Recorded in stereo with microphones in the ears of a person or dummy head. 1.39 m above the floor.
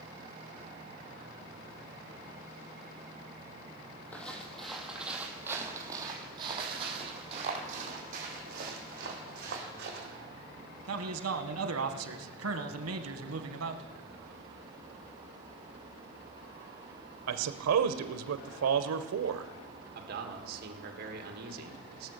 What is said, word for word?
Now he is gone, and other officers, colonels and majors are moving about. I supposed it was what the falls were for. Abdallah seemed her very uneasy, he said.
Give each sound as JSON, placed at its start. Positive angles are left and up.
{"t": 4.1, "sound": "footsteps", "side_deg": 10, "distance_m": 3.0}
{"t": 10.9, "sound": "a man speaking", "side_deg": -75, "distance_m": 1.3}
{"t": 17.3, "sound": "a man speaking", "side_deg": -80, "distance_m": 0.7}
{"t": 19.9, "sound": "a man speaking", "side_deg": -60, "distance_m": 2.0}